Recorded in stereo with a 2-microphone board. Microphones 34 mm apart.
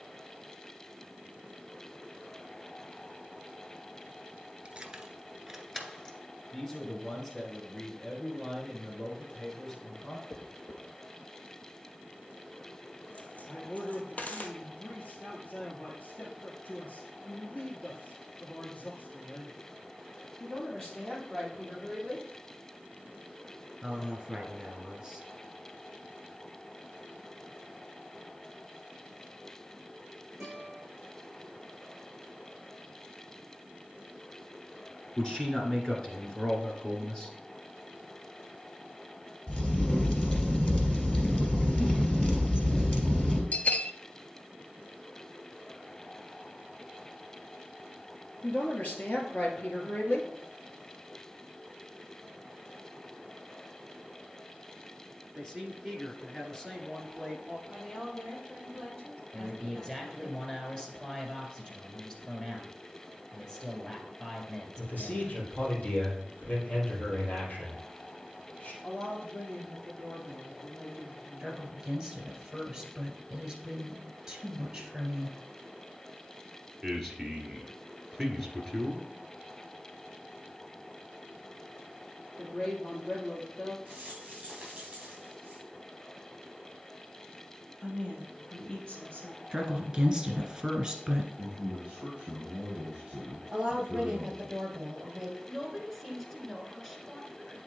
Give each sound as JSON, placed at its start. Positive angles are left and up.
{"t": 4.7, "sound": "keys jangling", "side_deg": -30, "distance_m": 1.0}
{"t": 6.5, "sound": "a man speaking", "side_deg": 15, "distance_m": 1.5}
{"t": 10.3, "sound": "a dropped coin", "side_deg": 50, "distance_m": 1.2}
{"t": 13.5, "sound": "a man speaking", "side_deg": 55, "distance_m": 2.5}
{"t": 20.4, "sound": "a man speaking", "side_deg": 5, "distance_m": 3.5}
{"t": 23.8, "sound": "a man speaking", "side_deg": -20, "distance_m": 1.7}
{"t": 30.4, "sound": "a guitar", "side_deg": -10, "distance_m": 4.0}
{"t": 35.2, "sound": "a man speaking", "side_deg": 25, "distance_m": 1.7}
{"t": 39.5, "sound": "a crack", "side_deg": 35, "distance_m": 2.5}
{"t": 43.5, "sound": "a bell", "side_deg": 55, "distance_m": 0.5}
{"t": 48.4, "sound": "a man speaking", "side_deg": 50, "distance_m": 2.0}
{"t": 55.3, "sound": "a man speaking", "side_deg": 15, "distance_m": 1.5}
{"t": 57.7, "sound": "a woman speaking", "side_deg": 10, "distance_m": 3.5}
{"t": 59.3, "sound": "a man speaking", "side_deg": 25, "distance_m": 1.9}
{"t": 64.8, "sound": "a man speaking", "side_deg": 45, "distance_m": 3.0}
{"t": 68.8, "sound": "a woman speaking", "side_deg": 15, "distance_m": 3.0}
{"t": 71.4, "sound": "a woman speaking", "side_deg": -15, "distance_m": 1.8}
{"t": 76.8, "sound": "a man speaking", "side_deg": 5, "distance_m": 1.8}
{"t": 82.4, "sound": "a woman speaking", "side_deg": 20, "distance_m": 2.5}
{"t": 83.8, "sound": "a rattle", "side_deg": -30, "distance_m": 3.0}
{"t": 87.8, "sound": "a woman speaking", "side_deg": 25, "distance_m": 2.5}
{"t": 89.5, "sound": "a woman speaking", "side_deg": -25, "distance_m": 1.2}
{"t": 91.4, "sound": "a man speaking", "side_deg": -35, "distance_m": 3.5}
{"t": 93.5, "sound": "a woman speaking", "side_deg": -25, "distance_m": 2.0}
{"t": 95.5, "sound": "a woman speaking", "side_deg": 10, "distance_m": 1.4}